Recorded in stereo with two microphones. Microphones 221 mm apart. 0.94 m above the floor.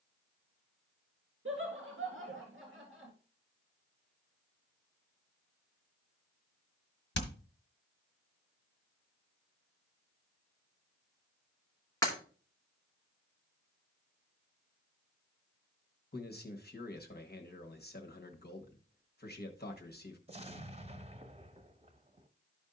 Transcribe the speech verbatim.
Helena seemed furious when I handed her only seven hundred gulden, for she had thought to receive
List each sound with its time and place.
1.4 s laughter: 60° right (ahead or behind), 1.7 m
7.2 s hammering: 55° left (ahead or behind), 1.5 m
12.0 s breaking glass: 15° left (ahead or behind), 2.5 m
16.1 s a man speaking: 45° left (ahead or behind), 1.3 m
20.3 s an explosion: 25° right (ahead or behind), 0.8 m